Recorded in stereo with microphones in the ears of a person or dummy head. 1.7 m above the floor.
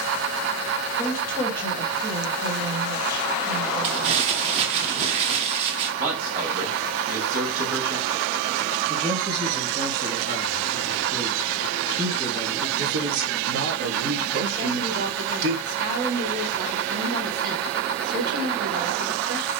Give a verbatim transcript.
Don't torture a poor forlorn wretch. Once, however, he observed to her justice. The justices and counsel of House include people that if it is not a weak person, did our leaders like a criminal descent, searching for us.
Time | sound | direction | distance
1.0 | a woman speaking | 20° right (ahead or behind) | 1.6 m
3.8 | crumpling | 35° right (ahead or behind) | 0.7 m
6.0 | a man speaking | 45° right (ahead or behind) | 2.5 m
8.9 | a man speaking | 35° right (ahead or behind) | 2 m
12.8 | a man speaking | 65° right (ahead or behind) | 1.1 m
14.6 | a woman speaking | 50° right (ahead or behind) | 1.9 m